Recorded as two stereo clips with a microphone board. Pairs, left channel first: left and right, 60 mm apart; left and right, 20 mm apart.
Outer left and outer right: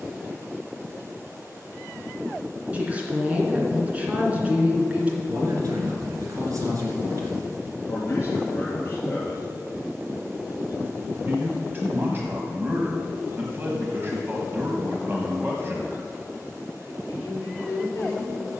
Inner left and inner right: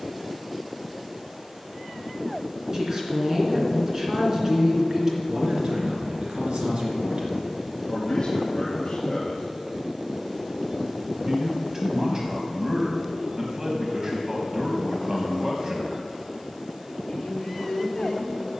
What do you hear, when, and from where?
2.7 s a woman speaking: 25° right (ahead or behind), 2.5 m
5.3 s a man speaking: 65° right (ahead or behind), 3 m
7.9 s a man speaking: 35° left (ahead or behind), 4 m
11.3 s a man speaking: 35° right (ahead or behind), 1.3 m
17.1 s a woman speaking: 50° left (ahead or behind), 3.5 m